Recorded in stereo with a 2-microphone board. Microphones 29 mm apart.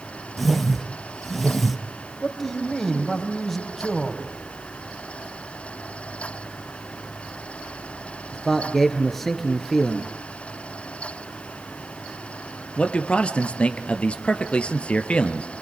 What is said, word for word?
What do you mean by the music cure? The thought gave him a sinking feeling. What do Protestants think of these perfectly sincere feelings?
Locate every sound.
0.4 s a whoosh: centre (ahead or behind), 1.5 m
2.2 s a man speaking: 5° left (ahead or behind), 4.5 m
8.3 s a man speaking: 10° left (ahead or behind), 2 m
12.8 s a man speaking: 45° left (ahead or behind), 1.9 m